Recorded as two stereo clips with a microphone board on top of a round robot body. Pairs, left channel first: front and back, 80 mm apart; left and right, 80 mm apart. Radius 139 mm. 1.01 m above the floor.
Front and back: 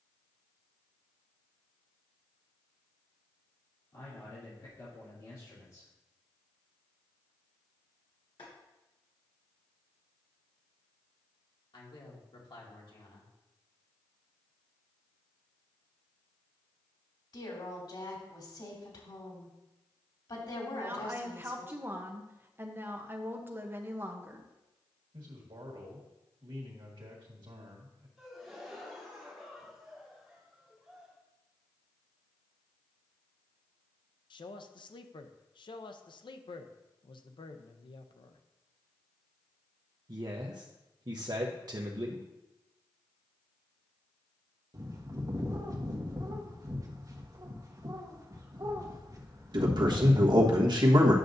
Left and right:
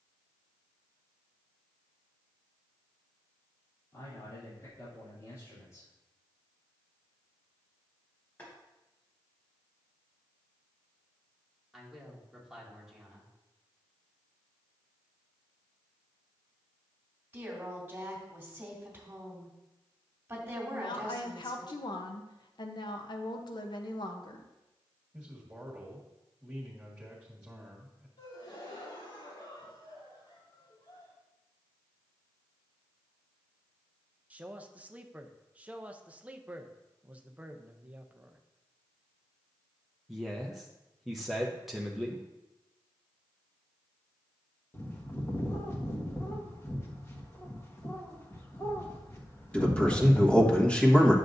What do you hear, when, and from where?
3.9 s a man speaking: 40° left, 3 m
8.4 s boiling: 20° left, 2.5 m
11.7 s a man speaking: 5° right, 2 m
17.3 s a woman speaking: 25° right, 3 m
20.7 s a woman speaking: 120° left, 0.9 m
25.1 s a man speaking: 165° right, 1.6 m
28.2 s a gasp: 90° left, 2.5 m
34.3 s a man speaking: 15° right, 0.7 m
40.1 s a man speaking: straight behind, 0.8 m
44.7 s a bird: 145° left, 1.5 m
49.5 s a man speaking: 165° left, 1.3 m